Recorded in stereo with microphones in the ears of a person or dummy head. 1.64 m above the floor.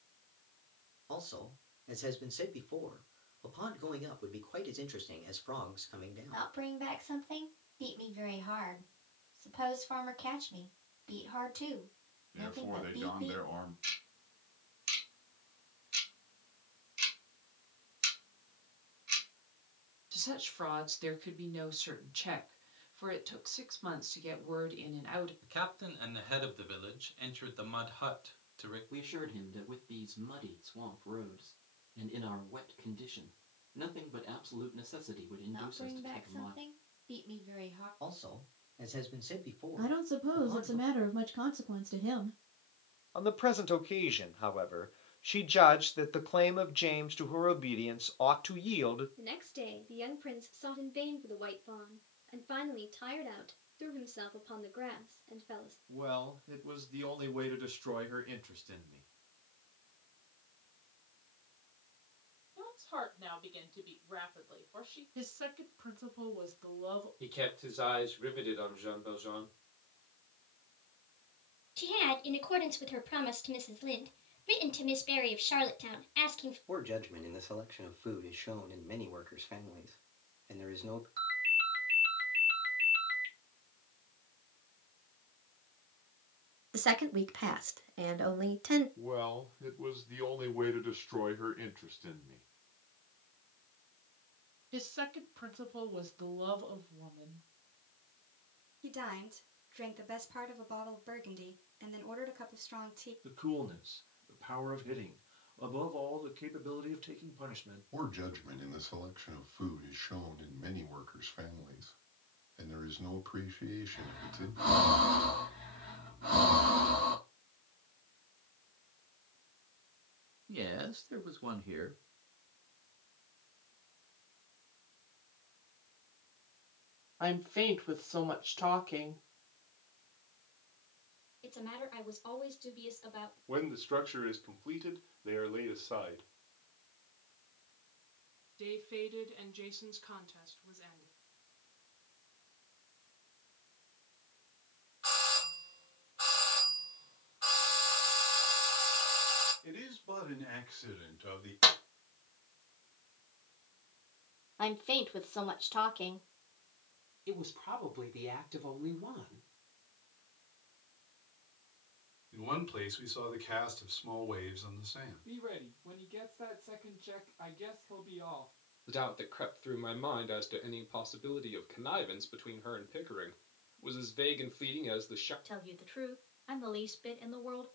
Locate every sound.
1.1 s a man speaking: 75° right (ahead or behind), 1.8 m
6.3 s a woman speaking: 55° right (ahead or behind), 2.5 m
12.3 s a man speaking: 55° right (ahead or behind), 1.2 m
13.8 s ticking: 55° right (ahead or behind), 1.1 m
20.1 s a woman speaking: 55° right (ahead or behind), 1.5 m
25.4 s a man speaking: 75° right (ahead or behind), 1.2 m
28.9 s a man speaking: 40° right (ahead or behind), 1.2 m
35.5 s a woman speaking: 25° right (ahead or behind), 1.0 m
38.0 s a man speaking: 20° right (ahead or behind), 2.0 m
39.8 s a woman speaking: 65° right (ahead or behind), 0.6 m
43.1 s a man speaking: 30° left (ahead or behind), 0.5 m
49.2 s a woman speaking: 45° right (ahead or behind), 1.8 m
55.9 s a man speaking: 80° right, 0.9 m
62.6 s a woman speaking: 25° right (ahead or behind), 1.6 m
65.2 s a woman speaking: 75° right (ahead or behind), 1.0 m
67.2 s a man speaking: 30° right (ahead or behind), 1.9 m
71.8 s a woman speaking: 35° left (ahead or behind), 1.5 m
76.7 s a man speaking: 10° right (ahead or behind), 1.3 m
81.2 s a ringtone: 45° right (ahead or behind), 0.9 m
86.7 s a woman speaking: 65° right (ahead or behind), 0.7 m
89.0 s a man speaking: 10° right (ahead or behind), 1.4 m
94.7 s a woman speaking: 50° right (ahead or behind), 1.1 m
98.8 s a woman speaking: 45° right (ahead or behind), 1.1 m
103.2 s a man speaking: 30° right (ahead or behind), 1.2 m
107.9 s a man speaking: 20° right (ahead or behind), 1.8 m
113.9 s breathing: 60° right (ahead or behind), 2.5 m
120.5 s a man speaking: 65° right (ahead or behind), 0.6 m
127.2 s a woman speaking: 15° right (ahead or behind), 1.4 m
131.4 s a woman speaking: 20° left (ahead or behind), 1.3 m
133.5 s a man speaking: 25° right (ahead or behind), 0.8 m
138.6 s a woman speaking: 60° right (ahead or behind), 1.5 m
145.0 s a doorbell: 30° right (ahead or behind), 2 m
149.6 s a man speaking: 60° right (ahead or behind), 2.5 m
151.6 s a clap: 60° right (ahead or behind), 1.9 m
154.6 s a woman speaking: 10° left (ahead or behind), 0.9 m
157.3 s a woman speaking: 50° right (ahead or behind), 1.5 m
162.3 s a man speaking: 65° right (ahead or behind), 3 m
165.2 s a man speaking: 45° right (ahead or behind), 1.1 m
168.9 s a man speaking: 20° left (ahead or behind), 1.0 m
175.4 s a woman speaking: centre (ahead or behind), 1.5 m